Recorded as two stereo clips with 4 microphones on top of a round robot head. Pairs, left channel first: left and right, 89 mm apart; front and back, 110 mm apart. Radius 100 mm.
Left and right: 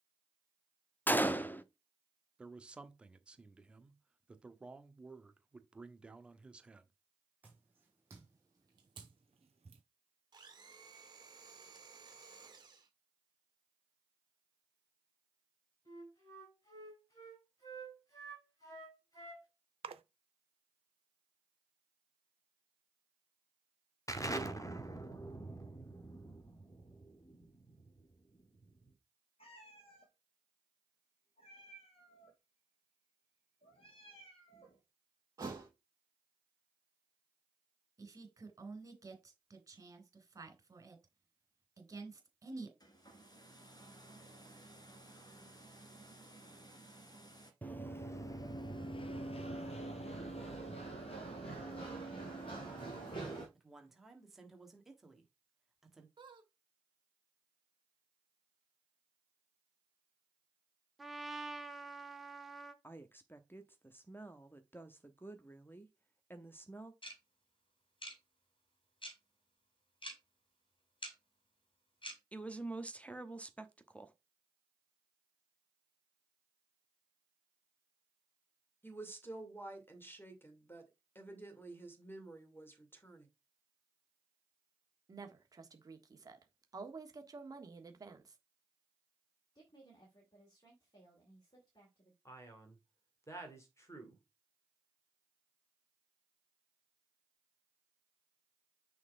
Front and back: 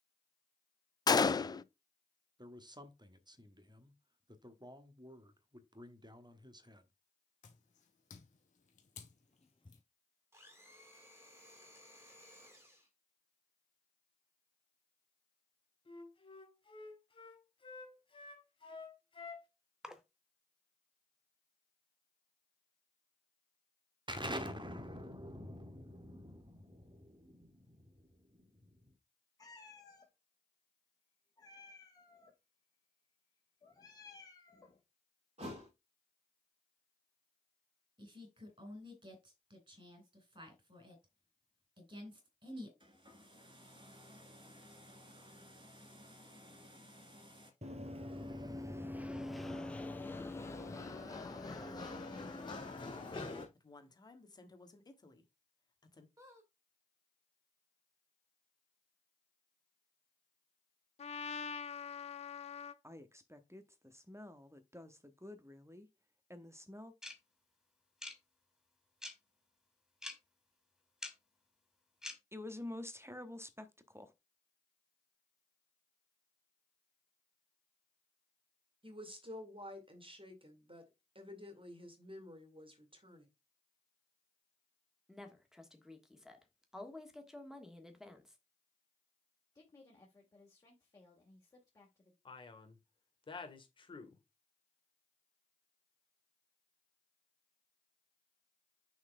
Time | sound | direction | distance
1.1 | a gunshot | 30° left | 0.5 m
2.4 | a man speaking | 165° right | 1.1 m
7.4 | footsteps | 15° right | 1.6 m
10.3 | a blender | 120° right | 2.0 m
15.8 | a flute | 35° left | 4 m
19.8 | a splash | 95° right | 0.6 m
24.1 | an explosion | 140° left | 1.1 m
29.4 | a cat meowing | 55° left | 1.6 m
35.4 | a thud | 140° right | 2.5 m
38.0 | a woman speaking | 140° right | 3.5 m
42.8 | a hair dryer | 135° left | 1.8 m
47.6 | running footsteps | 160° left | 0.9 m
53.5 | a woman speaking | 5° right | 1.5 m
56.2 | a squeak | 120° right | 1.9 m
61.0 | a trumpet | straight ahead | 0.7 m
62.8 | a woman speaking | 135° left | 0.7 m
67.0 | ticking | 95° left | 2 m
72.3 | a woman speaking | 150° left | 1.0 m
78.8 | a woman speaking | 155° left | 2.5 m
85.1 | a woman speaking | 100° right | 1.5 m
89.5 | a woman speaking | 50° left | 2.5 m
92.2 | a man speaking | 35° left | 2.0 m